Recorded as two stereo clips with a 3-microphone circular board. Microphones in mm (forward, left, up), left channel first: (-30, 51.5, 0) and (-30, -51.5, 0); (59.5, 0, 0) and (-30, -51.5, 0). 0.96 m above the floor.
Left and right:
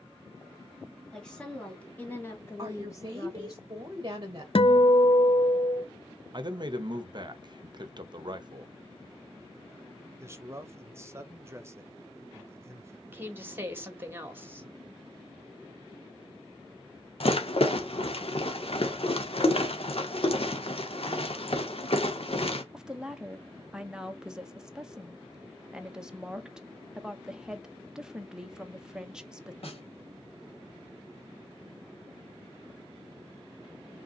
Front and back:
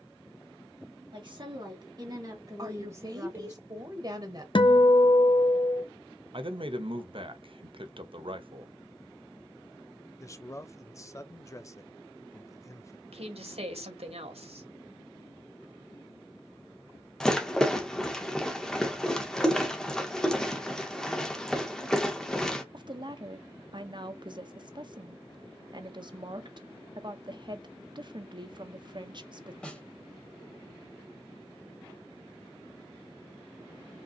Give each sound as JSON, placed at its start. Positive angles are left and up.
{"t": 1.1, "sound": "a woman speaking", "azimuth_deg": 170, "distance_m": 3.0}
{"t": 2.6, "sound": "a woman speaking", "azimuth_deg": -125, "distance_m": 1.1}
{"t": 4.5, "sound": "a guitar", "azimuth_deg": 65, "distance_m": 0.6}
{"t": 6.3, "sound": "a man speaking", "azimuth_deg": -130, "distance_m": 0.9}
{"t": 10.2, "sound": "a man speaking", "azimuth_deg": -30, "distance_m": 0.8}
{"t": 13.1, "sound": "a woman speaking", "azimuth_deg": -160, "distance_m": 2.0}
{"t": 17.2, "sound": "a rattle", "azimuth_deg": 115, "distance_m": 1.2}
{"t": 22.7, "sound": "a woman speaking", "azimuth_deg": -175, "distance_m": 0.9}
{"t": 29.6, "sound": "a snare drum", "azimuth_deg": 110, "distance_m": 2.5}